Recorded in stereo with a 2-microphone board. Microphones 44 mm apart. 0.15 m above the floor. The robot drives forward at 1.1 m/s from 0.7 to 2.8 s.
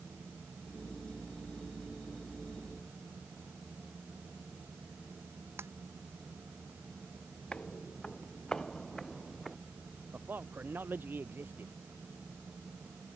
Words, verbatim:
Before chronology existed.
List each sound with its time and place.
5.6 s a ringtone: 75° right (ahead or behind)
7.5 s footsteps: 25° left (ahead or behind); by 9.6 s centre (ahead or behind)
10.1 s a man speaking: 50° right (ahead or behind)